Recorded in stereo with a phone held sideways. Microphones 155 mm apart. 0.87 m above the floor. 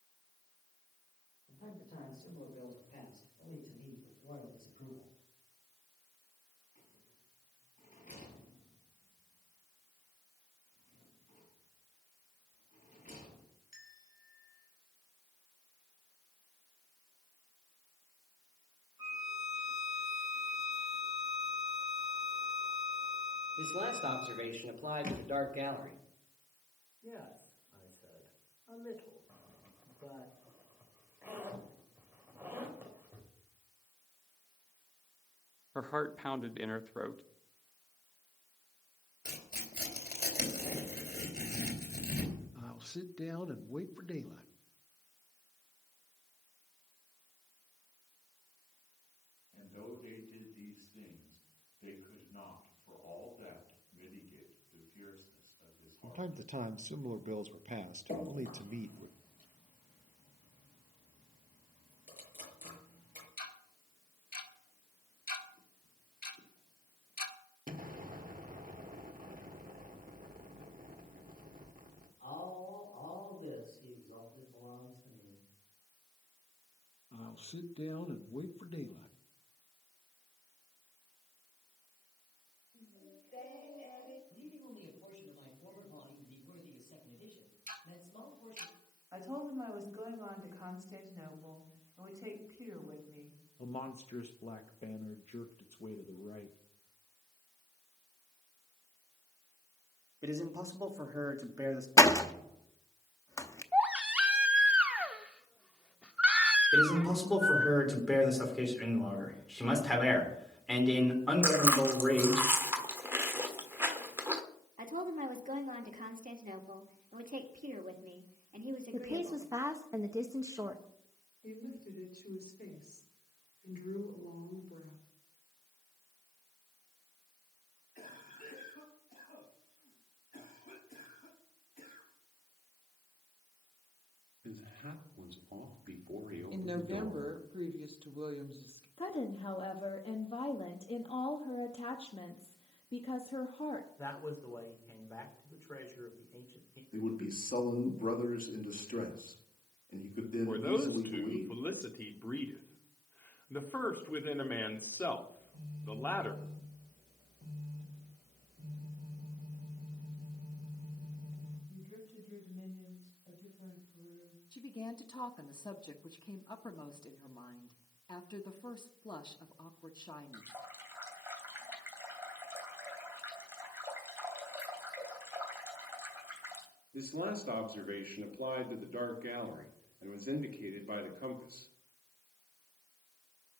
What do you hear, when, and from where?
1.5 s a man speaking: 65° left (ahead or behind), 4 m; by 5.1 s 75° left (ahead or behind), 5.5 m
6.8 s a rattle: 60° left (ahead or behind), 7 m
13.7 s a bell: 80° left, 6.5 m
19.0 s a violin: 25° right (ahead or behind), 4 m
23.6 s a man speaking: 55° right (ahead or behind), 2.5 m
25.0 s a thud: 60° right (ahead or behind), 2 m
27.0 s a man speaking: 15° left (ahead or behind), 3 m
29.3 s a zipper: 15° right (ahead or behind), 3 m
35.8 s a man speaking: 5° right (ahead or behind), 0.6 m
39.2 s tearing paper: 80° left, 3 m
42.5 s a man speaking: 5° left (ahead or behind), 0.7 m
49.5 s a man speaking: 60° left (ahead or behind), 5 m
56.0 s a man speaking: 50° right (ahead or behind), 0.5 m
58.1 s dripping: 55° left (ahead or behind), 6 m
63.4 s ticking: 70° left (ahead or behind), 1.7 m
67.7 s an explosion: 60° right (ahead or behind), 1.1 m
72.2 s a man speaking: 65° left (ahead or behind), 7 m
77.1 s a man speaking: 40° left (ahead or behind), 0.8 m
82.7 s singing: 65° left (ahead or behind), 4.5 m
84.3 s a man speaking: 50° left (ahead or behind), 5 m
87.7 s ticking: 60° right (ahead or behind), 1.5 m
89.1 s a woman speaking: 25° right (ahead or behind), 4.5 m
93.6 s a man speaking: 45° left (ahead or behind), 0.8 m
100.2 s a man speaking: 20° right (ahead or behind), 1.5 m
102.0 s a door slam: 20° left (ahead or behind), 0.7 m
103.7 s a baby crying: 10° right (ahead or behind), 0.7 m
106.7 s a man speaking: centre (ahead or behind), 3 m
111.4 s chewing: 15° right (ahead or behind), 1.3 m
114.8 s a woman speaking: 55° right (ahead or behind), 1.7 m
118.9 s a woman speaking: 20° right (ahead or behind), 0.8 m
121.4 s a woman speaking: 75° left (ahead or behind), 3.5 m
128.0 s a cough: 65° left (ahead or behind), 6 m
134.4 s a man speaking: 75° right (ahead or behind), 1.8 m
136.5 s a woman speaking: 40° right (ahead or behind), 1.2 m
139.0 s a woman speaking: 40° left (ahead or behind), 0.9 m
144.0 s a man speaking: 15° left (ahead or behind), 2.5 m
146.9 s a man speaking: 65° left (ahead or behind), 2.0 m
150.5 s a man speaking: 10° left (ahead or behind), 1.7 m
155.3 s a phone buzzing: 75° right (ahead or behind), 3.5 m
161.7 s a woman speaking: 50° left (ahead or behind), 5.5 m
164.5 s a woman speaking: 30° left (ahead or behind), 0.9 m
170.3 s a running tap: 15° right (ahead or behind), 3 m
176.9 s a man speaking: 75° right (ahead or behind), 1.5 m